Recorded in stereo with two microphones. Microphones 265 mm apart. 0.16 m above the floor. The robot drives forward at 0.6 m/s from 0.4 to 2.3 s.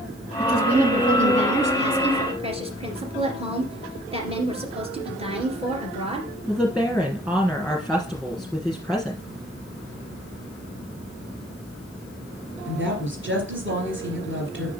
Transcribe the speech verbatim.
Because women were holding banners asking for the precious principle at home that men were supposed to be dying for abroad? Will the Baron honor our festivals with his present? And that was just as long as he had loved her.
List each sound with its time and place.
0.4 s a woman speaking: 35° right (ahead or behind), 1.5 m; by 6.3 s 20° right (ahead or behind), 2 m
6.5 s a woman speaking: centre (ahead or behind), 1.5 m
12.7 s a woman speaking: 50° right (ahead or behind), 3 m